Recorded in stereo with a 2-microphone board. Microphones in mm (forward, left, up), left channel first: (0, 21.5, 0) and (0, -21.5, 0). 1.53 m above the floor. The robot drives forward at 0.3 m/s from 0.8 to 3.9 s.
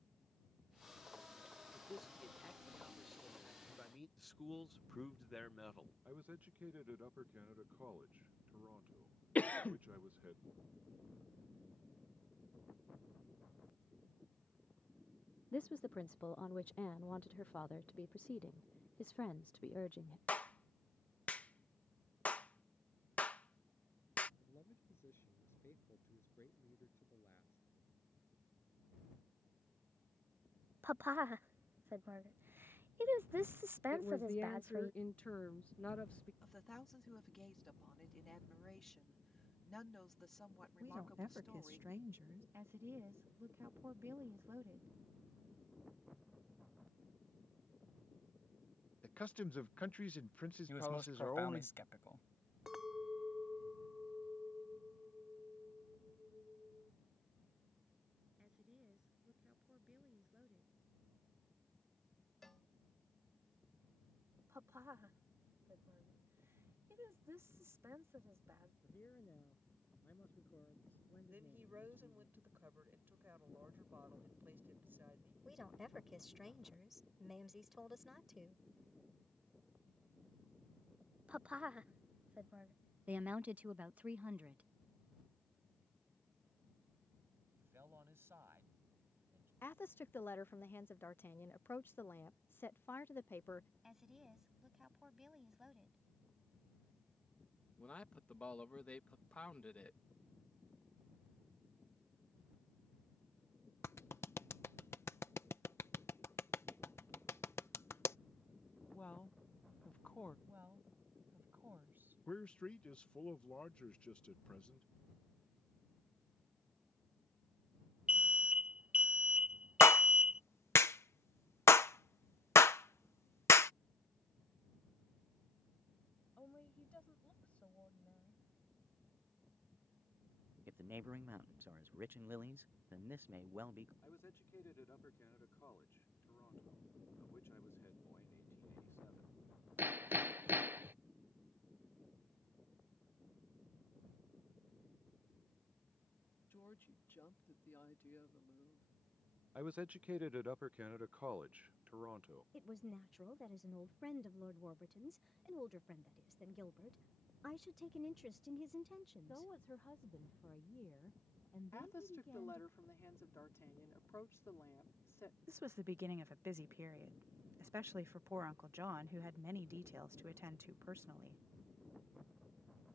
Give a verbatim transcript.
This it acted on the story. What I mean, schools proved their mettle. I was educated at Upper Canada College, Toronto, which I was head. This was the principle on which Anne wanted her father to be proceeding, his friends to be urging him. The beloved physician was faithful to his great leader to the last. Papa, said Margaret, it is this suspense that is bad for you. In terms, not of speak. Of the thousands who have gazed upon it in admiration, none knows the somewhat remarkable we don't ever story. Kiss strangers. As it is, look how poor Billy is loaded. The customs of countries and princes' he was palaces most are only skeptical. As it is, look how poor Billy is loaded. Papa, said Margaret, it is this suspense that is bad. For here and now, I must record the splendid. Then he rose and went to the cupboard and took out a larger bottle and placed it beside me. We don't ever kiss strangers. Mamsie's told us not to. Papa, said Margaret. They amounted to about three hundred. Fell on his side. Athos took the letter from the hands of D'Artagnan, approached the lamp, set fire to the paper. As it is, look how poor Billy is loaded. When I put the ball over, they pounded it. Well, of course. Well, of course. Queer Street is full of lodgers just at present. Only he doesn't look so ordinary. If the neighboring mountains are as rich in lilies, then this may well be. I was educated at Upper Canada College, Toronto, of which I was head boy in eighteen eighty-seven. George, you jumped at the idea of a move. I was educated at Upper Canada College, Toronto. It was natural that as an old friend of Lord Warburton's, an older friend that is than Gilbert, I should take an interest in his intentions. So was her husband for a year, and then Athos took began... the letter from the hands of D'Artagnan, approached the lamp, set... This was the beginning of a busy period, especially for poor Uncle John, who had many details to attend to personally.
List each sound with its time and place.
1.7 s a man speaking: centre (ahead or behind)
4.2 s a man speaking: centre (ahead or behind)
6.0 s a man speaking: 35° right (ahead or behind)
9.3 s a cough: 40° left (ahead or behind)
15.5 s a woman speaking: 35° left (ahead or behind)
20.3 s a clap: 35° left (ahead or behind)
24.4 s a man speaking: 65° left (ahead or behind)
30.8 s a woman speaking: 55° right (ahead or behind)
33.9 s a woman speaking: 30° left (ahead or behind)
36.4 s a woman speaking: 10° left (ahead or behind)
40.8 s a woman speaking: 70° right (ahead or behind)
42.5 s a woman speaking: 85° right
49.0 s a man speaking: 35° left (ahead or behind)
50.7 s a man speaking: 60° left (ahead or behind)
52.7 s a clink: 10° right (ahead or behind)
58.4 s a woman speaking: 15° right (ahead or behind)
62.4 s a cowbell: 10° left (ahead or behind)
64.5 s a woman speaking: 90° right
68.8 s a man speaking: 45° left (ahead or behind)
71.3 s a woman speaking: 50° right (ahead or behind)
75.5 s a woman speaking: 5° right (ahead or behind)
81.3 s a woman speaking: 25° right (ahead or behind)
83.1 s a woman speaking: 35° right (ahead or behind)
87.5 s a man speaking: 65° right (ahead or behind)
89.6 s a woman speaking: 55° left (ahead or behind)
93.8 s a woman speaking: 5° right (ahead or behind)
97.8 s a man speaking: 30° left (ahead or behind)
103.8 s a clap: 80° left
108.9 s a woman speaking: 30° left (ahead or behind)
110.5 s a woman speaking: 45° right (ahead or behind)
112.3 s a man speaking: 25° left (ahead or behind)
118.1 s an alarm: 30° right (ahead or behind)
119.8 s a clap: 85° left
126.4 s a woman speaking: 30° left (ahead or behind)
130.7 s a man speaking: 55° right (ahead or behind)
134.0 s a man speaking: 80° left
139.8 s hammering: 55° right (ahead or behind)
146.5 s a woman speaking: 55° left (ahead or behind)
149.6 s a man speaking: 30° right (ahead or behind)
152.5 s a woman speaking: centre (ahead or behind)
159.3 s a woman speaking: 40° left (ahead or behind)
161.7 s a woman speaking: 85° left
165.5 s a woman speaking: 80° right